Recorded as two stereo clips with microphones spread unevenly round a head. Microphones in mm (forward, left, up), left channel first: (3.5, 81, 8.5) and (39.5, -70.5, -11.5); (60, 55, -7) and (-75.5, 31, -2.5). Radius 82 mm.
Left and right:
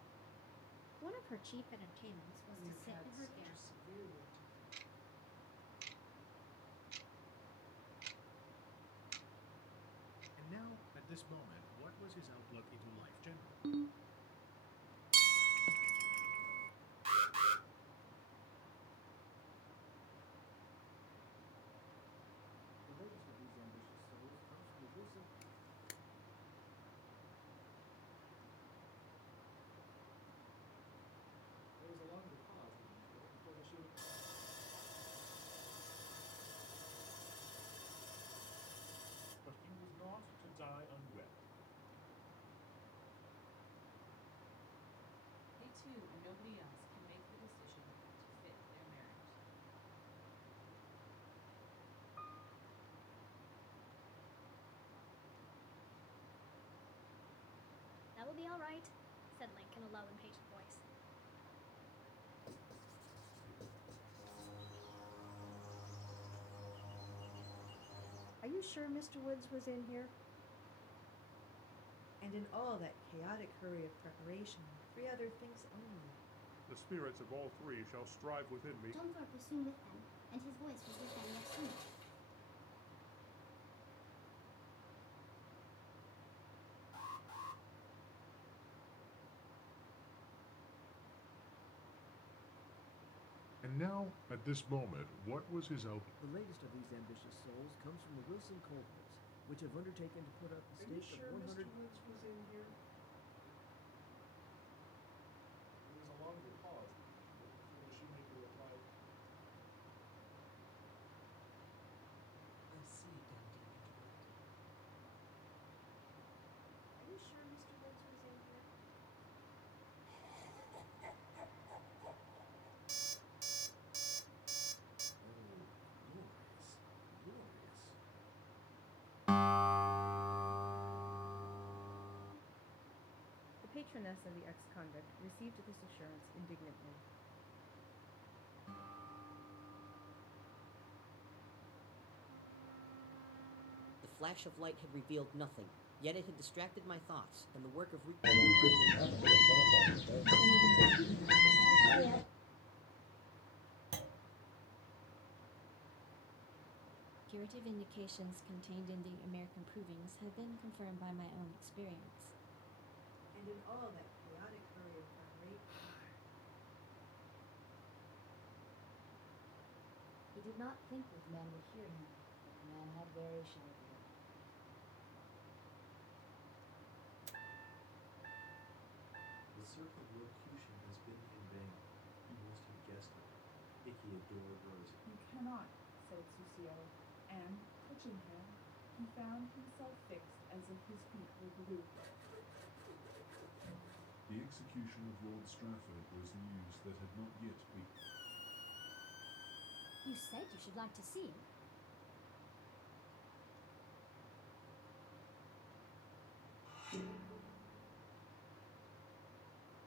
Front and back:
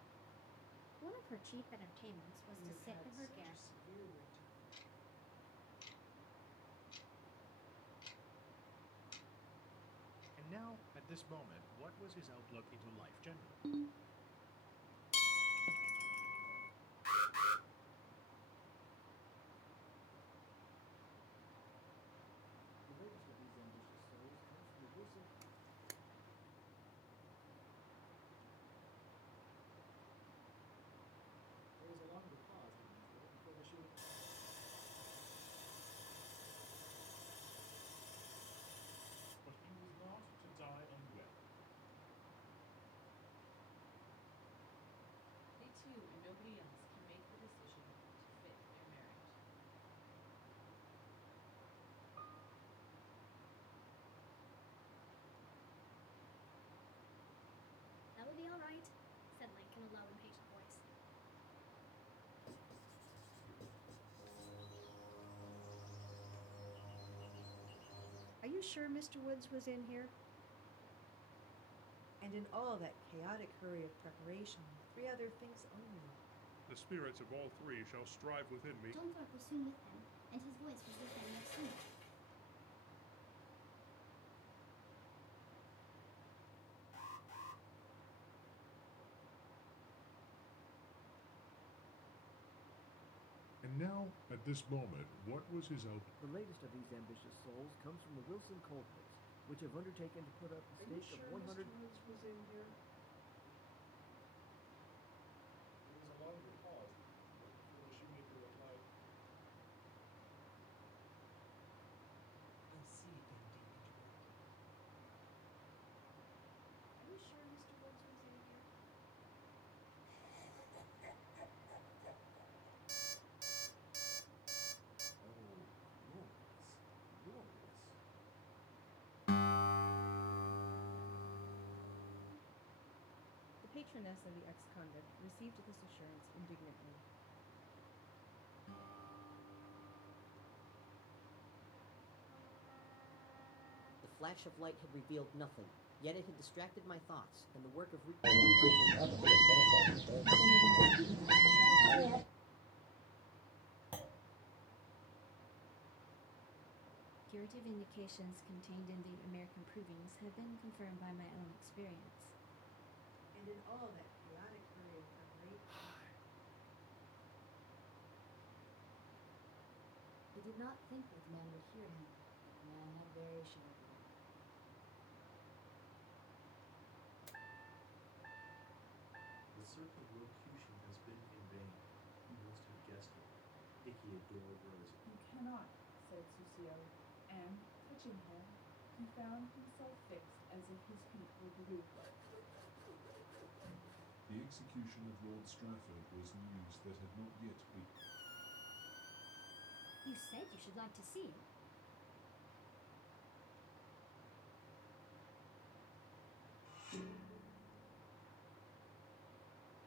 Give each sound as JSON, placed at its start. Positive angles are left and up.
{"t": 1.0, "sound": "a woman speaking", "azimuth_deg": -5, "distance_m": 0.6}
{"t": 2.5, "sound": "a woman speaking", "azimuth_deg": 0, "distance_m": 3.0}
{"t": 4.7, "sound": "ticking", "azimuth_deg": -55, "distance_m": 0.6}
{"t": 10.4, "sound": "a man speaking", "azimuth_deg": 105, "distance_m": 1.1}
{"t": 13.6, "sound": "a ringtone", "azimuth_deg": -105, "distance_m": 0.5}
{"t": 15.1, "sound": "a bell", "azimuth_deg": -45, "distance_m": 0.5}
{"t": 17.1, "sound": "an alarm", "azimuth_deg": -25, "distance_m": 2.0}
{"t": 22.9, "sound": "a man speaking", "azimuth_deg": 0, "distance_m": 2.0}
{"t": 25.4, "sound": "a camera shutter", "azimuth_deg": 125, "distance_m": 0.6}
{"t": 31.8, "sound": "a man speaking", "azimuth_deg": 170, "distance_m": 2.5}
{"t": 34.0, "sound": "sawing", "azimuth_deg": 40, "distance_m": 5.0}
{"t": 39.5, "sound": "a man speaking", "azimuth_deg": 25, "distance_m": 4.5}
{"t": 45.6, "sound": "a woman speaking", "azimuth_deg": 0, "distance_m": 4.0}
{"t": 52.2, "sound": "a piano", "azimuth_deg": -175, "distance_m": 1.1}
{"t": 58.1, "sound": "a woman speaking", "azimuth_deg": 5, "distance_m": 1.1}
{"t": 62.4, "sound": "writing", "azimuth_deg": 35, "distance_m": 5.0}
{"t": 64.2, "sound": "a bird", "azimuth_deg": 30, "distance_m": 2.0}
{"t": 68.4, "sound": "a woman speaking", "azimuth_deg": 180, "distance_m": 0.7}
{"t": 72.2, "sound": "a woman speaking", "azimuth_deg": 155, "distance_m": 1.0}
{"t": 76.7, "sound": "a man speaking", "azimuth_deg": -150, "distance_m": 0.6}
{"t": 78.9, "sound": "a woman speaking", "azimuth_deg": -165, "distance_m": 2.5}
{"t": 80.8, "sound": "a sliding door", "azimuth_deg": 40, "distance_m": 5.0}
{"t": 86.9, "sound": "an alarm", "azimuth_deg": 40, "distance_m": 2.5}
{"t": 93.6, "sound": "a man speaking", "azimuth_deg": 15, "distance_m": 0.6}
{"t": 96.2, "sound": "a man speaking", "azimuth_deg": 85, "distance_m": 0.5}
{"t": 100.8, "sound": "a woman speaking", "azimuth_deg": -125, "distance_m": 3.0}
{"t": 105.8, "sound": "a man speaking", "azimuth_deg": -10, "distance_m": 3.0}
{"t": 112.7, "sound": "a woman speaking", "azimuth_deg": 40, "distance_m": 5.0}
{"t": 117.0, "sound": "a woman speaking", "azimuth_deg": 30, "distance_m": 3.5}
{"t": 120.1, "sound": "laughter", "azimuth_deg": 10, "distance_m": 4.0}
{"t": 122.9, "sound": "an alarm clock", "azimuth_deg": -130, "distance_m": 1.5}
{"t": 125.2, "sound": "a man speaking", "azimuth_deg": -95, "distance_m": 1.3}
{"t": 129.3, "sound": "a guitar", "azimuth_deg": 5, "distance_m": 0.8}
{"t": 133.6, "sound": "a woman speaking", "azimuth_deg": 20, "distance_m": 0.5}
{"t": 138.7, "sound": "a guitar", "azimuth_deg": 5, "distance_m": 4.5}
{"t": 142.3, "sound": "a flute", "azimuth_deg": -90, "distance_m": 1.6}
{"t": 144.0, "sound": "a man speaking", "azimuth_deg": -45, "distance_m": 0.7}
{"t": 148.2, "sound": "a scream", "azimuth_deg": 130, "distance_m": 0.8}
{"t": 153.9, "sound": "a clunk", "azimuth_deg": -90, "distance_m": 0.9}
{"t": 157.3, "sound": "a woman speaking", "azimuth_deg": -25, "distance_m": 1.0}
{"t": 163.3, "sound": "a woman speaking", "azimuth_deg": -135, "distance_m": 3.0}
{"t": 165.7, "sound": "whispering", "azimuth_deg": 100, "distance_m": 0.9}
{"t": 170.3, "sound": "a woman speaking", "azimuth_deg": -165, "distance_m": 2.0}
{"t": 177.3, "sound": "a chime", "azimuth_deg": -80, "distance_m": 0.7}
{"t": 179.5, "sound": "a man speaking", "azimuth_deg": -135, "distance_m": 3.0}
{"t": 185.1, "sound": "a woman speaking", "azimuth_deg": 25, "distance_m": 4.0}
{"t": 191.9, "sound": "scissors", "azimuth_deg": -105, "distance_m": 1.9}
{"t": 194.3, "sound": "a man speaking", "azimuth_deg": -160, "distance_m": 2.5}
{"t": 197.9, "sound": "a squeak", "azimuth_deg": 70, "distance_m": 1.0}
{"t": 200.1, "sound": "a woman speaking", "azimuth_deg": 35, "distance_m": 0.9}
{"t": 206.7, "sound": "dishes clattering", "azimuth_deg": 25, "distance_m": 4.5}